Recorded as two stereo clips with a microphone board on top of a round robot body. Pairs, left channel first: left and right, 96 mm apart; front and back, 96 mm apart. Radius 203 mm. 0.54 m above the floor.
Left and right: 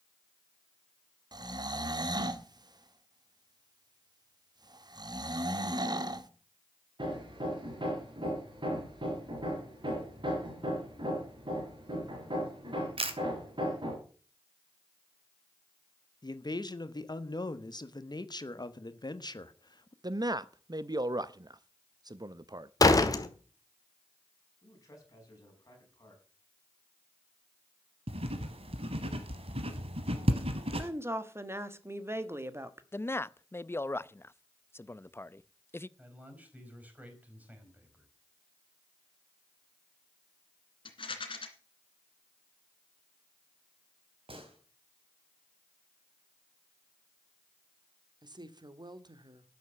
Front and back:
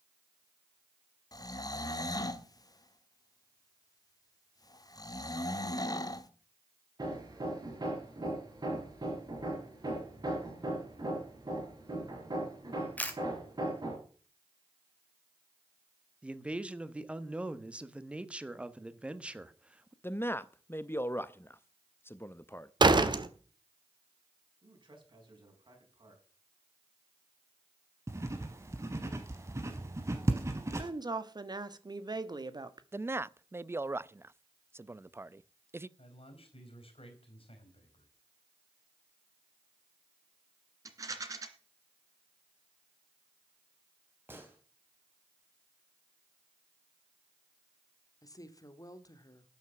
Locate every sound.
1.3 s snoring: 50° right, 1.4 m
7.0 s hammering: 130° right, 4.5 m
13.0 s a camera shutter: 75° right, 2.5 m
16.2 s a man speaking: 105° left, 1.6 m
20.0 s a man speaking: 60° right, 0.8 m
22.8 s a door slam: 140° left, 1.5 m
24.6 s a man speaking: 145° left, 6 m
28.1 s writing: 115° right, 0.7 m
30.8 s a woman speaking: 150° right, 1.7 m
32.9 s a man speaking: 135° left, 0.8 m
36.0 s a man speaking: 15° right, 4.5 m
40.9 s a rattle: 125° left, 2 m
44.3 s a gunshot: 110° right, 4 m
48.2 s a woman speaking: 50° right, 1.7 m